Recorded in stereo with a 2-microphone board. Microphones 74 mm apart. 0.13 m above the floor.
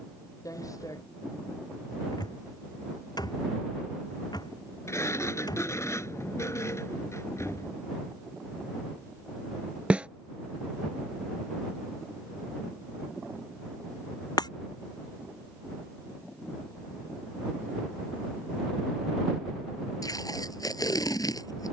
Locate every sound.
0.5 s footsteps: 45° left (ahead or behind)
2.1 s a cupboard door: 65° left (ahead or behind)
4.9 s a sliding door: 40° left (ahead or behind)
9.9 s a snare drum: 15° right (ahead or behind)
14.4 s breaking glass: 65° left (ahead or behind)
20.0 s tape being pulled: 55° left (ahead or behind)